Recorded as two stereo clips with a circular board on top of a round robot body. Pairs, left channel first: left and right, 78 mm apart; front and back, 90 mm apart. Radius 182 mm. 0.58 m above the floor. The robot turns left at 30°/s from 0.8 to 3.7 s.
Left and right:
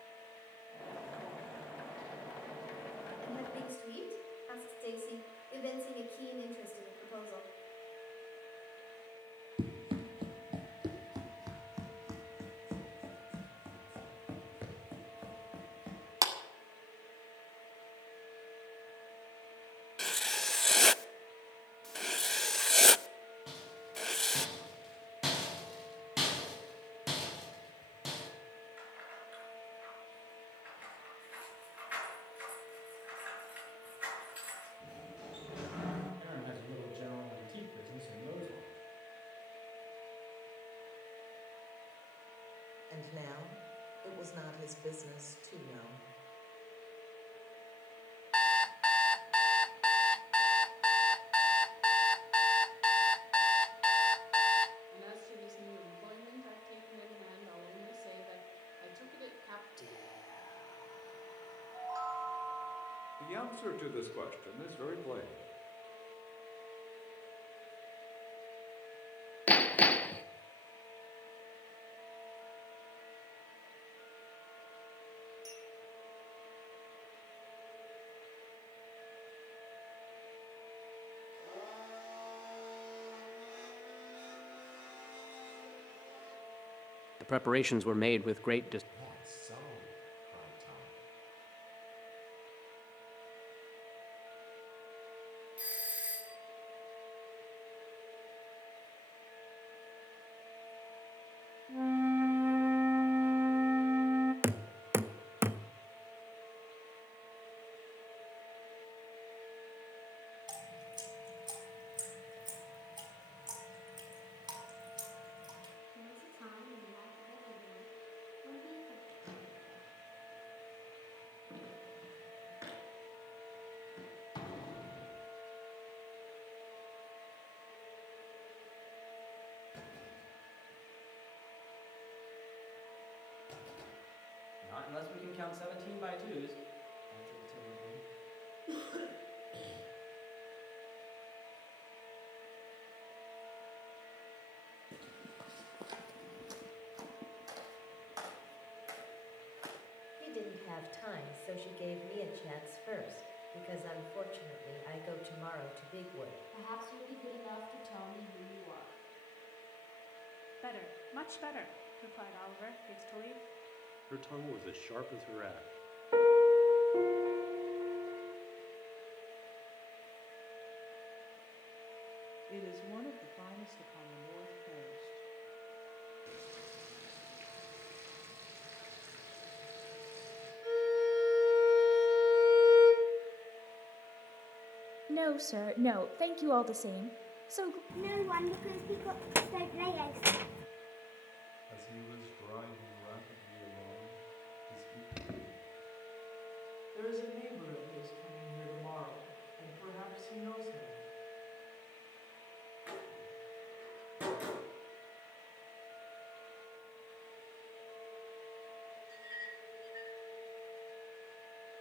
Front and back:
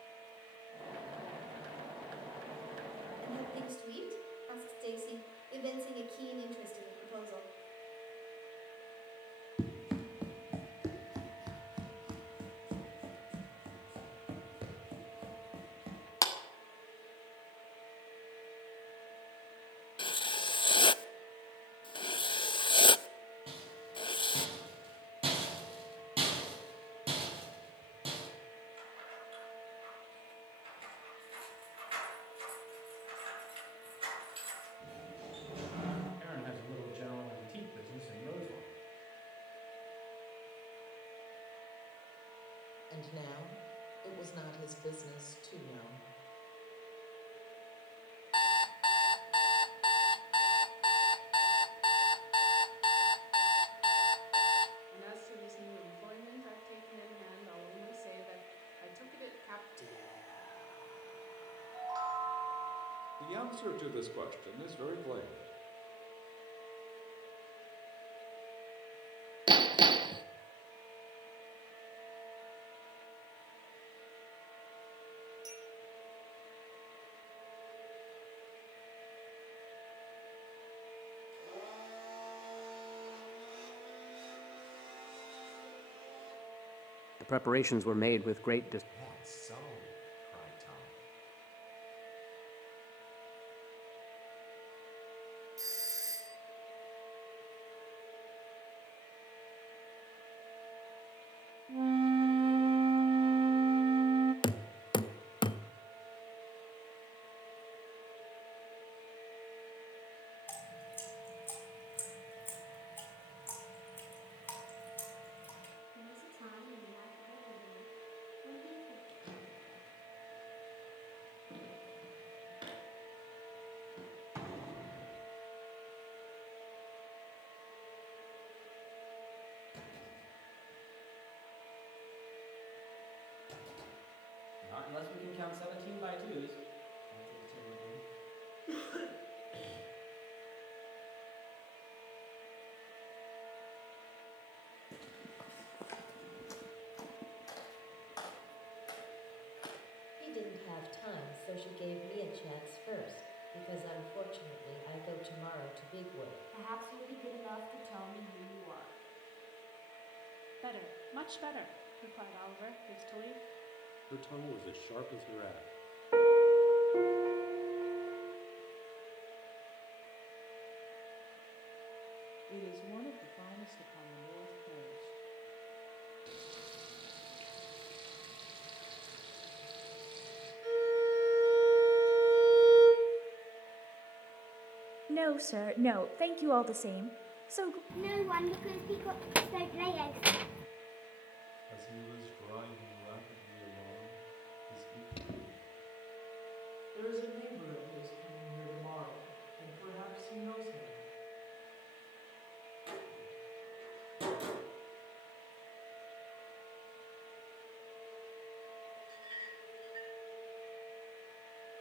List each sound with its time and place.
3.2 s a woman speaking: 170° left, 5 m; by 7.5 s 155° left, 5 m
9.6 s running footsteps: 80° right, 1.0 m; by 16.1 s 160° right, 3.5 m
16.2 s a clap: 50° right, 2 m
20.0 s writing: 5° left, 0.5 m
23.5 s a rattle: 175° right, 5 m
28.8 s keys jangling: 160° right, 9 m
34.8 s a sliding door: 170° right, 7.5 m
36.2 s a man speaking: 100° right, 5 m
42.9 s a woman speaking: 35° right, 3.5 m
48.3 s an alarm clock: 15° left, 0.7 m
54.9 s a woman speaking: 125° right, 3.5 m
59.8 s whispering: 60° left, 3 m
61.7 s a chime: 135° right, 3.5 m
63.2 s a man speaking: 150° left, 2.5 m
69.5 s hammering: 155° left, 0.9 m
75.5 s a clink: 135° right, 5.5 m
81.3 s a blender: 160° right, 8.5 m
87.2 s a man speaking: 5° left, 0.6 m
88.9 s a man speaking: 85° right, 4 m
95.6 s a doorbell: 160° right, 1.7 m
101.7 s a flute: 155° right, 0.8 m
104.4 s knocking: 30° right, 0.7 m
110.5 s dripping: 70° right, 5 m
116.0 s a woman speaking: 160° right, 8.5 m
119.1 s a drawer: 145° right, 4.5 m
124.3 s an explosion: 120° left, 3.5 m
129.7 s a clunk: 160° right, 9 m
134.6 s a man speaking: straight behind, 5.5 m
138.7 s a cough: 80° right, 2.5 m
144.9 s footsteps: 95° right, 0.7 m; by 149.8 s 45° right, 3 m
150.2 s a woman speaking: 25° left, 4 m
156.5 s a woman speaking: 110° left, 5 m
160.6 s a woman speaking: 145° left, 1.9 m
164.1 s a man speaking: 15° right, 1.6 m
166.1 s a piano: 130° right, 1.9 m
172.5 s a woman speaking: 10° left, 1.8 m
176.3 s frying: 150° right, 1.9 m
180.6 s a violin: 130° right, 5 m
185.1 s a woman speaking: 120° right, 1.0 m
187.9 s a child speaking: 120° right, 0.6 m
191.7 s a man speaking: 145° left, 4 m
195.1 s an alarm: 15° right, 2.5 m
196.9 s a woman speaking: 175° left, 7 m
202.9 s a door slam: 160° right, 8 m
209.1 s a clink: 140° right, 9.5 m